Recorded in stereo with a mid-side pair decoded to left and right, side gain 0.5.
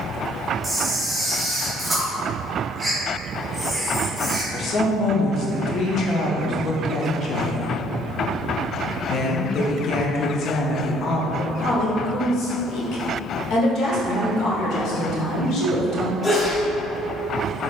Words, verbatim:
For some moments, the three travelers looked at each other. Then they began to examine the armor. Holly couldn't speak, and if Jasper hadn't caught her just in time, she would have done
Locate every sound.
0.6 s a camera shutter: 10° right, 1.2 m
4.5 s a woman speaking: 55° left, 0.7 m
11.4 s a woman speaking: 65° left, 1.0 m
16.2 s a sneeze: 25° left, 1.7 m